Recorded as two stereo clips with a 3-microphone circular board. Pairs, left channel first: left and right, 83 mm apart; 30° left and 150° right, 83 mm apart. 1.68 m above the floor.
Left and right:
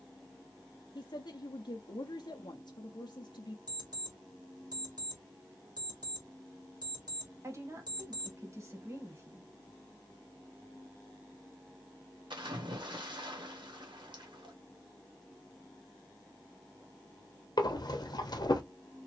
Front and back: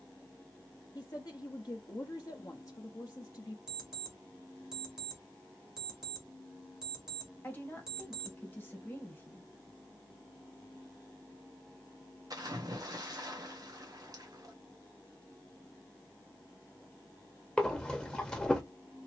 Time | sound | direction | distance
0.9 | a woman speaking | 75° left | 0.8 m
3.7 | an alarm clock | 70° right | 2 m
7.4 | a woman speaking | 35° right | 1.7 m
12.3 | a splash | 105° right | 1.5 m
17.6 | breathing | 110° left | 1.0 m